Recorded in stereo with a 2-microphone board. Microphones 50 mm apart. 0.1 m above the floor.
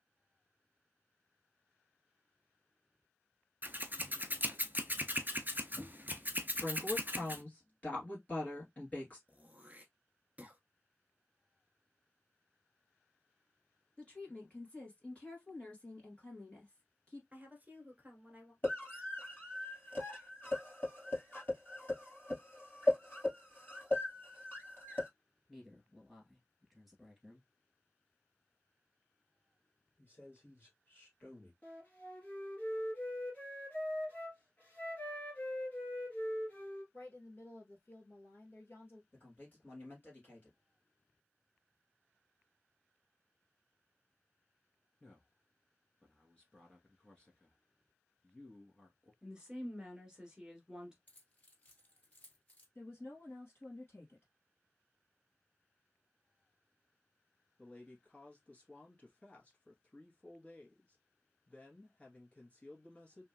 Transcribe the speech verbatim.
Sprinkle with crumbs, dot with butter, and bake. The treatment consists in careful nursing and cleanliness. Keep. I have a few who come when I want. Neither will I, returns the bridegroom. He says he's stony. Right in the middle of the field malign, there yawns a... The completed monument dedicated. No, but I was brought up in Corsica. You are... In the same manner says he is wont... There was no one else to undertake it. The lady caused the swan to fast for three full days. Then, having concealed the message...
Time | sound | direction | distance
3.6 | scissors | 40° right (ahead or behind) | 0.5 m
6.6 | a woman speaking | 30° left (ahead or behind) | 2 m
9.3 | throat clearing | 30° right (ahead or behind) | 0.6 m
14.0 | a woman speaking | 25° left (ahead or behind) | 1.8 m
17.3 | a woman speaking | 30° right (ahead or behind) | 1.2 m
18.6 | a scream | 35° left (ahead or behind) | 2.5 m
25.5 | a man speaking | 5° right (ahead or behind) | 1.4 m
30.0 | a man speaking | 40° left (ahead or behind) | 2 m
31.6 | a flute | 30° left (ahead or behind) | 1.6 m
36.9 | a woman speaking | 45° left (ahead or behind) | 1.8 m
39.1 | a man speaking | 40° left (ahead or behind) | 2 m
45.0 | a man speaking | 20° left (ahead or behind) | 1.1 m
49.2 | a woman speaking | 15° right (ahead or behind) | 1.2 m
51.1 | keys jangling | 30° left (ahead or behind) | 1.4 m
52.8 | a woman speaking | 50° left (ahead or behind) | 2 m
57.6 | a man speaking | 25° left (ahead or behind) | 1.4 m